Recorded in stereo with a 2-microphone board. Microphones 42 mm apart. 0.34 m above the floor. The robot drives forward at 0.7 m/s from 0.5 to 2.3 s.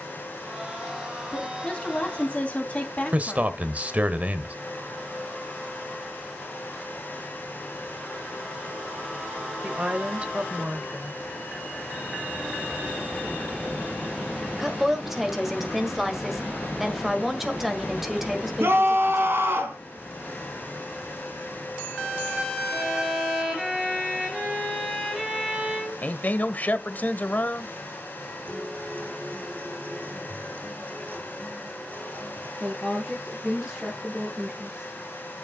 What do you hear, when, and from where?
1.3 s a woman speaking: 25° left (ahead or behind), 2.5 m; by 3.7 s 30° left (ahead or behind), 2 m
3.1 s a man speaking: 35° right (ahead or behind), 1.1 m
9.6 s a woman speaking: 30° right (ahead or behind), 1.0 m
14.6 s a woman speaking: 5° right (ahead or behind), 1.7 m
18.6 s a scream: 65° right (ahead or behind), 2.5 m
22.7 s a violin: 15° right (ahead or behind), 7 m
26.0 s a man speaking: 40° left (ahead or behind), 1.1 m
28.5 s a guitar: 55° right (ahead or behind), 6.5 m
32.6 s a woman speaking: 15° right (ahead or behind), 6.5 m